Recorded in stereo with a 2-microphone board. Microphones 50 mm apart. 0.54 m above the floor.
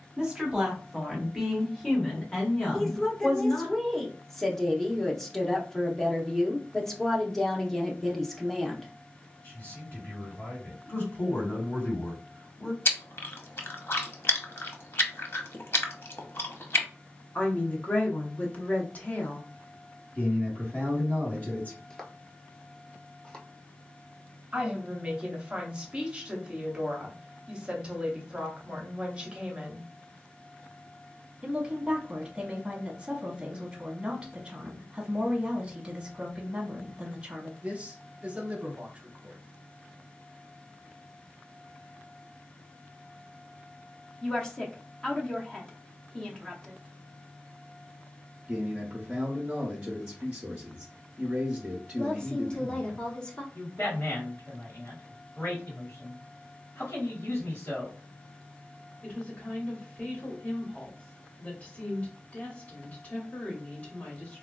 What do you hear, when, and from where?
0.2 s a woman speaking: 15° right (ahead or behind), 1.4 m; by 3.7 s 20° left (ahead or behind), 1.6 m
2.7 s a woman speaking: 5° left (ahead or behind), 0.7 m
9.4 s a man speaking: 40° left (ahead or behind), 1.9 m
10.8 s a man speaking: 45° left (ahead or behind), 2.0 m
12.8 s chewing: 55° left (ahead or behind), 0.6 m
17.4 s a woman speaking: 30° left (ahead or behind), 0.7 m
20.1 s a man speaking: 35° left (ahead or behind), 1.9 m
21.9 s footsteps: 10° left (ahead or behind), 0.5 m; by 23.4 s 15° left (ahead or behind), 1.2 m
24.5 s a woman speaking: 20° right (ahead or behind), 1.0 m
31.4 s a woman speaking: 15° right (ahead or behind), 1.2 m
37.6 s a man speaking: 30° right (ahead or behind), 0.8 m
44.2 s a woman speaking: 15° left (ahead or behind), 0.6 m
48.5 s a man speaking: 20° right (ahead or behind), 0.7 m
52.0 s a woman speaking: 20° left (ahead or behind), 0.9 m
53.5 s a man speaking: 40° left (ahead or behind), 1.6 m
59.0 s a woman speaking: 30° left (ahead or behind), 1.5 m